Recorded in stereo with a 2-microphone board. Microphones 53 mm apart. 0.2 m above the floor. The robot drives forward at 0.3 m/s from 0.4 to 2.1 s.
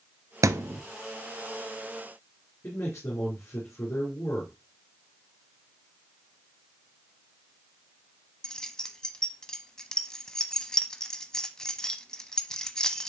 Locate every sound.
0.4 s a thud: 80° right, 0.8 m
2.6 s a man speaking: 55° left (ahead or behind), 3.5 m
8.4 s keys jangling: 10° left (ahead or behind), 0.7 m